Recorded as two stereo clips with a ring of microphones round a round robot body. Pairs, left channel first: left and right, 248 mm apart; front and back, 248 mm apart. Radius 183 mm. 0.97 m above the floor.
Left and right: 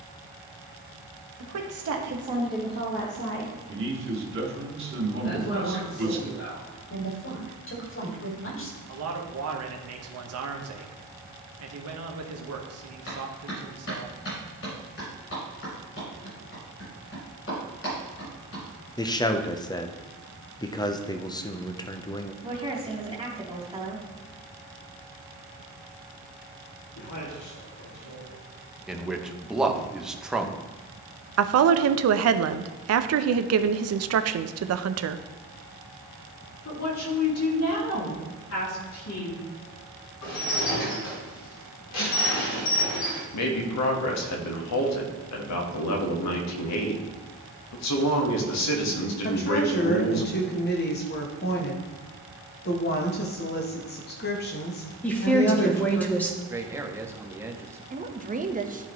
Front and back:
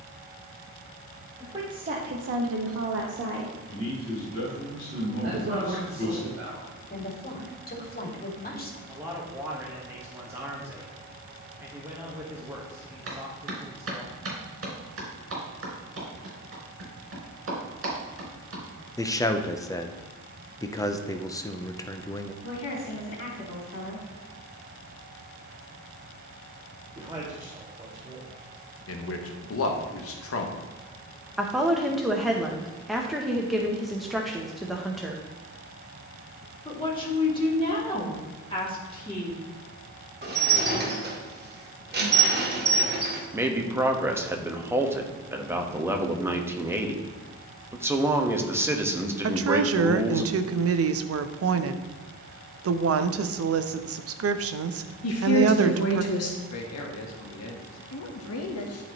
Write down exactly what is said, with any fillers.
A quick step had sounded a call outside, Beneath his deference and That's what I humbleness wanted to see was you about. and the flock took flight with much speed. A lot of water in it makes one's arms ache. And he went on with his work, singing softly to himself. They shout, I said, because they will soon return to England. Lord Harrison was an active old fellow. Behind us, Constable. In which bluff is trouble. I followed him to a headland after he had given his instructions to the hunter. But what shall we do now? Asked he. Maybe progress had been halted at about the level of nineteen eighty. But so long as the citizens didn't break the rules... and two committees were appointed. The one to solicit subscriptions, he fears the other to way to a... gray areas on the edges. And what dream does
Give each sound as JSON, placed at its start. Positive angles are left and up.
{"t": 1.4, "sound": "a woman speaking", "azimuth_deg": -95, "distance_m": 1.7}
{"t": 3.7, "sound": "a man speaking", "azimuth_deg": -50, "distance_m": 2.5}
{"t": 5.2, "sound": "a man speaking", "azimuth_deg": 145, "distance_m": 3.5}
{"t": 6.9, "sound": "a woman speaking", "azimuth_deg": 55, "distance_m": 2.5}
{"t": 8.9, "sound": "a man speaking", "azimuth_deg": -100, "distance_m": 1.2}
{"t": 13.1, "sound": "a clap", "azimuth_deg": 150, "distance_m": 3.0}
{"t": 19.0, "sound": "a man speaking", "azimuth_deg": 50, "distance_m": 0.6}
{"t": 22.4, "sound": "a woman speaking", "azimuth_deg": -20, "distance_m": 3.0}
{"t": 26.9, "sound": "a man speaking", "azimuth_deg": 105, "distance_m": 2.0}
{"t": 28.9, "sound": "a man speaking", "azimuth_deg": 0, "distance_m": 1.1}
{"t": 31.4, "sound": "a woman speaking", "azimuth_deg": -90, "distance_m": 0.5}
{"t": 36.6, "sound": "a woman speaking", "azimuth_deg": 70, "distance_m": 2.5}
{"t": 40.2, "sound": "dishes clattering", "azimuth_deg": 130, "distance_m": 1.8}
{"t": 43.3, "sound": "a man speaking", "azimuth_deg": 100, "distance_m": 1.3}
{"t": 49.2, "sound": "a woman speaking", "azimuth_deg": 150, "distance_m": 0.7}
{"t": 55.0, "sound": "a woman speaking", "azimuth_deg": 5, "distance_m": 2.0}
{"t": 56.5, "sound": "a man speaking", "azimuth_deg": -10, "distance_m": 1.4}
{"t": 57.9, "sound": "a woman speaking", "azimuth_deg": -30, "distance_m": 1.0}